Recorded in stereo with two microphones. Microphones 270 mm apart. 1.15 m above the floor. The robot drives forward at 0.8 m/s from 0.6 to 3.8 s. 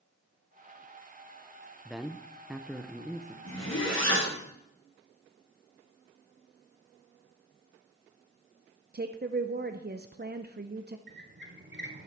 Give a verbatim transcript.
Then, after an instant, take the reward he has planned for you to...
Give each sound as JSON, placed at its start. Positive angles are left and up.
{"t": 1.9, "sound": "a man speaking", "side_deg": 0, "distance_m": 0.6}
{"t": 3.5, "sound": "a zipper", "side_deg": 70, "distance_m": 3.5}
{"t": 8.9, "sound": "a woman speaking", "side_deg": -40, "distance_m": 0.6}
{"t": 11.1, "sound": "a squeak", "side_deg": -40, "distance_m": 1.3}